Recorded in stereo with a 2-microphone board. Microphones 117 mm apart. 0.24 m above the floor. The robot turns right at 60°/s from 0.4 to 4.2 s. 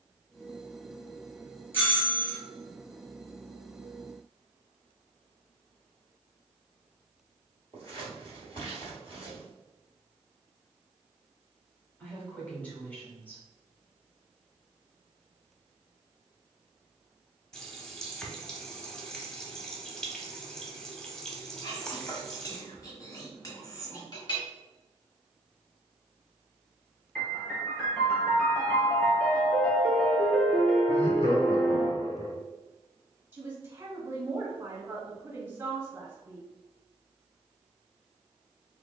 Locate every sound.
1.7 s a doorbell: 30° left, 1.6 m; by 2.4 s 70° left, 1.6 m
7.7 s scissors: 30° left (ahead or behind), 2.0 m
12.0 s a woman speaking: 10° left (ahead or behind), 1.4 m
17.5 s a running tap: 5° left (ahead or behind), 0.7 m
21.6 s whispering: 30° left (ahead or behind), 1.2 m
24.1 s a clink: 35° left (ahead or behind), 1.7 m
27.1 s a piano: 10° left (ahead or behind), 1.1 m
30.9 s laughter: 45° left (ahead or behind), 1.5 m
33.3 s a woman speaking: 20° right (ahead or behind), 1.2 m